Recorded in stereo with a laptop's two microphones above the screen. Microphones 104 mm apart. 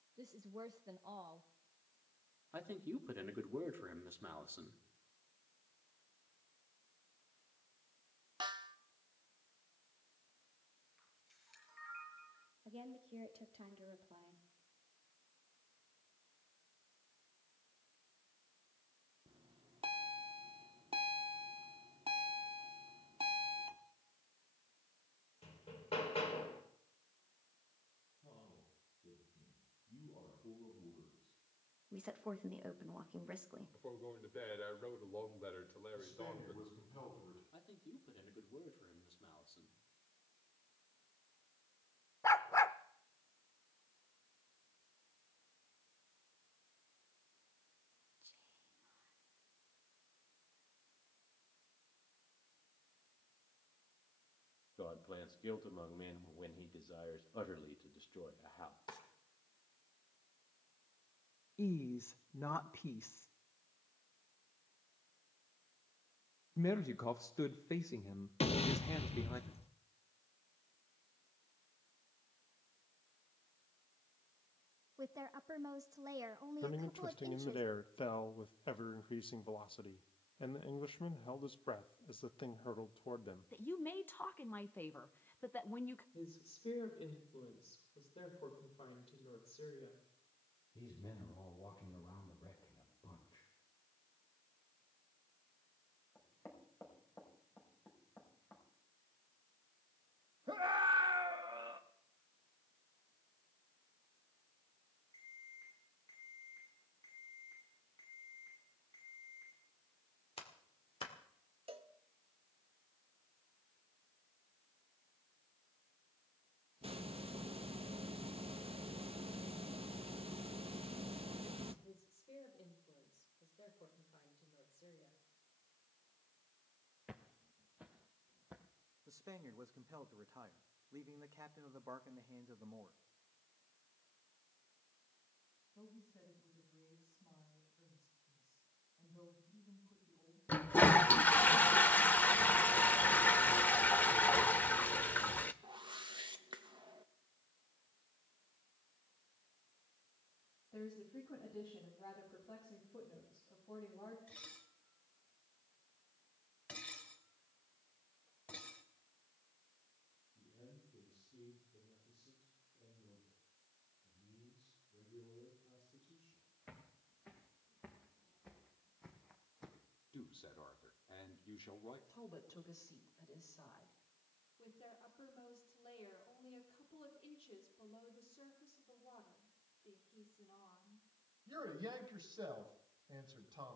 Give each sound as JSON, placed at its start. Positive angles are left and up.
{"t": 0.2, "sound": "a woman speaking", "side_deg": -35, "distance_m": 0.7}
{"t": 2.5, "sound": "a man speaking", "side_deg": -20, "distance_m": 2.0}
{"t": 8.4, "sound": "a snare drum", "side_deg": -45, "distance_m": 0.6}
{"t": 11.0, "sound": "a camera shutter", "side_deg": 0, "distance_m": 5.5}
{"t": 12.7, "sound": "a woman speaking", "side_deg": -75, "distance_m": 1.8}
{"t": 19.3, "sound": "a bell", "side_deg": -60, "distance_m": 1.1}
{"t": 25.4, "sound": "hammering", "side_deg": 75, "distance_m": 3.0}
{"t": 28.2, "sound": "a man speaking", "side_deg": 85, "distance_m": 8.0}
{"t": 31.9, "sound": "a woman speaking", "side_deg": -10, "distance_m": 1.1}
{"t": 33.7, "sound": "a man speaking", "side_deg": 15, "distance_m": 3.0}
{"t": 36.0, "sound": "a man speaking", "side_deg": 65, "distance_m": 7.5}
{"t": 37.5, "sound": "a man speaking", "side_deg": 70, "distance_m": 2.5}
{"t": 42.2, "sound": "a dog barking", "side_deg": 30, "distance_m": 0.7}
{"t": 48.2, "sound": "whispering", "side_deg": -20, "distance_m": 1.5}
{"t": 54.8, "sound": "a man speaking", "side_deg": 45, "distance_m": 1.5}
{"t": 58.9, "sound": "a drawer", "side_deg": 45, "distance_m": 2.0}
{"t": 61.6, "sound": "a woman speaking", "side_deg": 25, "distance_m": 0.5}
{"t": 66.6, "sound": "a man speaking", "side_deg": 30, "distance_m": 0.8}
{"t": 68.4, "sound": "an explosion", "side_deg": 75, "distance_m": 0.7}
{"t": 75.0, "sound": "a woman speaking", "side_deg": -35, "distance_m": 0.8}
{"t": 76.6, "sound": "a man speaking", "side_deg": 55, "distance_m": 0.7}
{"t": 83.5, "sound": "a woman speaking", "side_deg": 20, "distance_m": 0.8}
{"t": 86.1, "sound": "a woman speaking", "side_deg": 75, "distance_m": 4.5}
{"t": 90.8, "sound": "a man speaking", "side_deg": 45, "distance_m": 3.5}
{"t": 96.2, "sound": "knocking", "side_deg": 25, "distance_m": 4.0}
{"t": 100.5, "sound": "a scream", "side_deg": -45, "distance_m": 1.4}
{"t": 105.1, "sound": "an alarm", "side_deg": 40, "distance_m": 7.5}
{"t": 110.4, "sound": "a clap", "side_deg": 70, "distance_m": 2.0}
{"t": 111.7, "sound": "a cowbell", "side_deg": -65, "distance_m": 1.1}
{"t": 116.8, "sound": "a hiss", "side_deg": -65, "distance_m": 0.8}
{"t": 121.8, "sound": "a woman speaking", "side_deg": 80, "distance_m": 3.5}
{"t": 127.1, "sound": "footsteps", "side_deg": -5, "distance_m": 1.3}
{"t": 129.1, "sound": "a man speaking", "side_deg": -30, "distance_m": 0.9}
{"t": 135.8, "sound": "a woman speaking", "side_deg": 30, "distance_m": 5.5}
{"t": 140.5, "sound": "a toilet flushing", "side_deg": 15, "distance_m": 0.7}
{"t": 145.6, "sound": "a whoosh", "side_deg": -50, "distance_m": 0.8}
{"t": 150.7, "sound": "a woman speaking", "side_deg": 45, "distance_m": 6.5}
{"t": 154.3, "sound": "dishes clattering", "side_deg": 15, "distance_m": 2.5}
{"t": 160.3, "sound": "a man speaking", "side_deg": 80, "distance_m": 9.5}
{"t": 166.7, "sound": "footsteps", "side_deg": 10, "distance_m": 3.5}
{"t": 170.1, "sound": "a man speaking", "side_deg": 55, "distance_m": 2.0}
{"t": 172.1, "sound": "a woman speaking", "side_deg": 35, "distance_m": 4.5}
{"t": 174.6, "sound": "a woman speaking", "side_deg": 65, "distance_m": 3.5}
{"t": 181.5, "sound": "a man speaking", "side_deg": -45, "distance_m": 4.0}